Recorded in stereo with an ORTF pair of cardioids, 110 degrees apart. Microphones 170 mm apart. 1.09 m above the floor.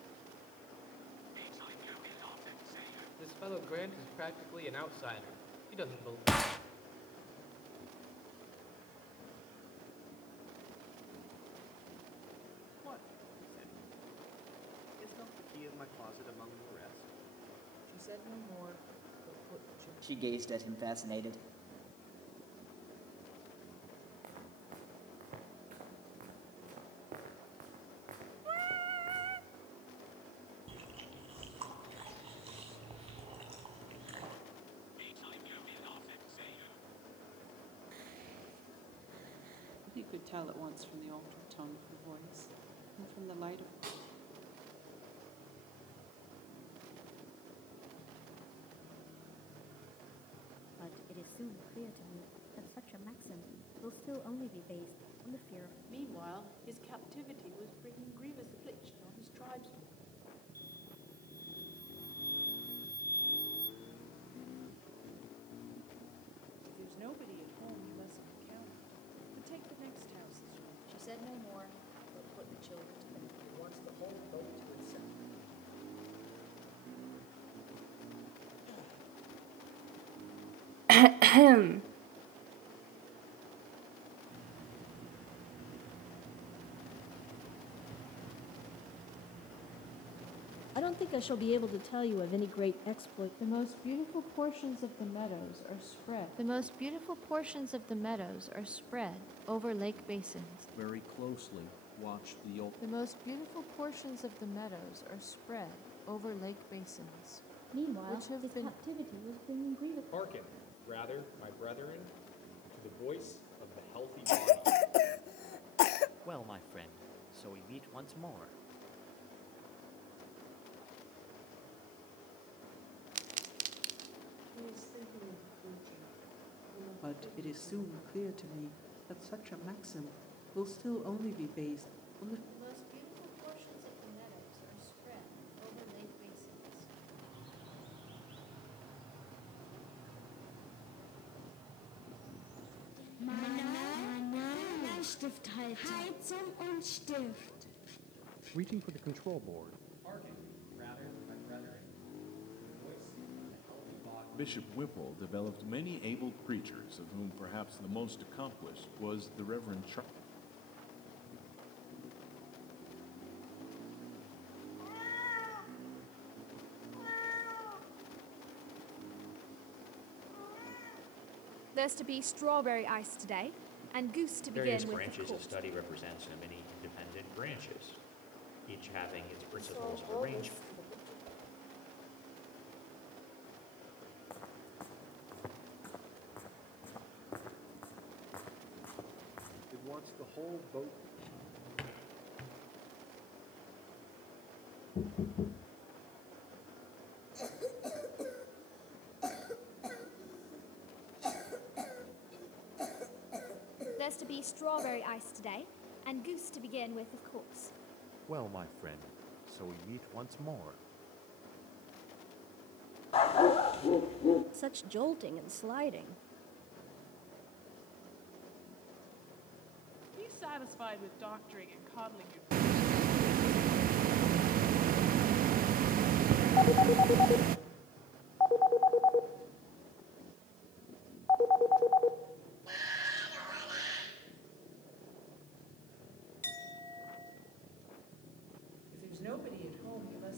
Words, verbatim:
This fellow Grant is practically an outsider. He doesn't believe. What? He said. Is not the key of my closet among the rest? She said no more. She gazed at him, fascinated. You could tell at once from the altered tone of her voice and from the light of But it is soon clear to me that such a maxim will still only be based on the fear of... Meanwhile, his captivity was bringing grievous affliction on his tribesmen. If there's nobody at home, you mustn't count. But take the next house as well. She said no more, but put the children to bed. He wants the whole boat to itself. Ahem. I don't think I shall be able to tell you of any great exploit. The most beautiful portions of the meadows are spread. The most beautiful portions of the meadows are spread over lake basins. Very closely watch the old. The most beautiful portions of the meadows are spread over lake basins. Meanwhile, which have his been... captivity was bringing grievous. Hearken, rather, my brethren, to the voice of the healthy body. Well, my friend, so we meet once more. But it is soon clear to me that such a maxim will still only be based on the most beautiful portions of the meadows are spread over lake basins. Mein Stifthalter. Heizung und Stift. Reaching for the control board. Hearken, rather, my brethren. Bishop Whipple developed many able preachers, of whom perhaps the most accomplished was the Reverend Charles. There's to be strawberry ice today, and goose to begin with. Various branches of study represent so many independent branches, each having its principles of arrangement. The whole boat. There's to be strawberry ice today, and goose to begin with, of course. Well, my friend, so we meet once more. Such jolting and sliding. Satisfied with doctoring and coddling you. If there's nobody at home, you must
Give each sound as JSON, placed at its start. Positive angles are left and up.
{"t": 1.4, "sound": "whispering", "azimuth_deg": -25, "distance_m": 0.7}
{"t": 3.2, "sound": "a man speaking", "azimuth_deg": 5, "distance_m": 4.5}
{"t": 6.3, "sound": "a gunshot", "azimuth_deg": 0, "distance_m": 1.6}
{"t": 12.8, "sound": "a man speaking", "azimuth_deg": 10, "distance_m": 3.5}
{"t": 17.9, "sound": "a woman speaking", "azimuth_deg": -15, "distance_m": 3.5}
{"t": 20.0, "sound": "a man speaking", "azimuth_deg": -25, "distance_m": 2.5}
{"t": 24.2, "sound": "footsteps", "azimuth_deg": -50, "distance_m": 5.5}
{"t": 28.4, "sound": "singing", "azimuth_deg": -35, "distance_m": 0.5}
{"t": 30.7, "sound": "chewing", "azimuth_deg": -35, "distance_m": 5.5}
{"t": 35.0, "sound": "whispering", "azimuth_deg": 30, "distance_m": 0.8}
{"t": 37.9, "sound": "whispering", "azimuth_deg": -60, "distance_m": 1.3}
{"t": 39.9, "sound": "a woman speaking", "azimuth_deg": -35, "distance_m": 2.5}
{"t": 43.8, "sound": "a snare drum", "azimuth_deg": -60, "distance_m": 9.5}
{"t": 50.8, "sound": "a woman speaking", "azimuth_deg": 10, "distance_m": 1.5}
{"t": 55.9, "sound": "a woman speaking", "azimuth_deg": -5, "distance_m": 4.0}
{"t": 60.5, "sound": "an explosion", "azimuth_deg": -20, "distance_m": 1.2}
{"t": 66.7, "sound": "a woman speaking", "azimuth_deg": -45, "distance_m": 2.0}
{"t": 70.9, "sound": "a woman speaking", "azimuth_deg": 0, "distance_m": 5.0}
{"t": 73.4, "sound": "a man speaking", "azimuth_deg": 70, "distance_m": 5.0}
{"t": 78.7, "sound": "a gasp", "azimuth_deg": 40, "distance_m": 4.0}
{"t": 80.9, "sound": "throat clearing", "azimuth_deg": -65, "distance_m": 0.6}
{"t": 84.3, "sound": "a hiss", "azimuth_deg": -50, "distance_m": 9.0}
{"t": 90.8, "sound": "a woman speaking", "azimuth_deg": 35, "distance_m": 0.9}
{"t": 93.4, "sound": "a woman speaking", "azimuth_deg": 35, "distance_m": 1.7}
{"t": 96.4, "sound": "a woman speaking", "azimuth_deg": -5, "distance_m": 1.1}
{"t": 100.8, "sound": "a man speaking", "azimuth_deg": 70, "distance_m": 1.3}
{"t": 102.8, "sound": "a woman speaking", "azimuth_deg": 20, "distance_m": 1.2}
{"t": 107.7, "sound": "a woman speaking", "azimuth_deg": -25, "distance_m": 2.0}
{"t": 110.1, "sound": "a man speaking", "azimuth_deg": 40, "distance_m": 3.0}
{"t": 114.3, "sound": "a cough", "azimuth_deg": 70, "distance_m": 0.5}
{"t": 116.2, "sound": "a man speaking", "azimuth_deg": 0, "distance_m": 1.2}
{"t": 123.2, "sound": "a pop", "azimuth_deg": -55, "distance_m": 1.5}
{"t": 124.5, "sound": "a woman speaking", "azimuth_deg": -25, "distance_m": 4.0}
{"t": 127.0, "sound": "a woman speaking", "azimuth_deg": 5, "distance_m": 2.0}
{"t": 132.5, "sound": "a woman speaking", "azimuth_deg": -50, "distance_m": 6.0}
{"t": 137.1, "sound": "a bird", "azimuth_deg": -25, "distance_m": 9.5}
{"t": 143.0, "sound": "a cupboard door", "azimuth_deg": 70, "distance_m": 1.6}
{"t": 148.5, "sound": "a man speaking", "azimuth_deg": -65, "distance_m": 0.8}
{"t": 150.0, "sound": "a man speaking", "azimuth_deg": -65, "distance_m": 9.0}
{"t": 154.3, "sound": "a man speaking", "azimuth_deg": 30, "distance_m": 2.0}
{"t": 164.8, "sound": "a cat meowing", "azimuth_deg": 25, "distance_m": 2.5}
{"t": 171.8, "sound": "a woman speaking", "azimuth_deg": -55, "distance_m": 0.6}
{"t": 174.6, "sound": "a man speaking", "azimuth_deg": 50, "distance_m": 4.0}
{"t": 179.5, "sound": "a woman speaking", "azimuth_deg": 20, "distance_m": 5.5}
{"t": 181.2, "sound": "a whoosh", "azimuth_deg": -65, "distance_m": 4.0}
{"t": 184.3, "sound": "footsteps", "azimuth_deg": 10, "distance_m": 4.0}
{"t": 189.7, "sound": "a man speaking", "azimuth_deg": -10, "distance_m": 2.0}
{"t": 191.2, "sound": "a drawer", "azimuth_deg": 5, "distance_m": 3.0}
{"t": 194.9, "sound": "knocking", "azimuth_deg": 35, "distance_m": 0.5}
{"t": 197.3, "sound": "a cough", "azimuth_deg": 5, "distance_m": 2.5}
{"t": 204.0, "sound": "a woman speaking", "azimuth_deg": 40, "distance_m": 1.3}
{"t": 208.3, "sound": "a man speaking", "azimuth_deg": -20, "distance_m": 0.8}
{"t": 213.1, "sound": "a dog barking", "azimuth_deg": 35, "distance_m": 1.5}
{"t": 214.5, "sound": "a woman speaking", "azimuth_deg": -50, "distance_m": 0.5}
{"t": 220.2, "sound": "a woman speaking", "azimuth_deg": -10, "distance_m": 2.5}
{"t": 222.5, "sound": "a hiss", "azimuth_deg": -55, "distance_m": 1.0}
{"t": 226.6, "sound": "a phone ringing", "azimuth_deg": 20, "distance_m": 2.0}
{"t": 232.7, "sound": "a shout", "azimuth_deg": -20, "distance_m": 9.0}
{"t": 236.4, "sound": "a clink", "azimuth_deg": 10, "distance_m": 6.0}
{"t": 238.9, "sound": "a woman speaking", "azimuth_deg": -70, "distance_m": 6.0}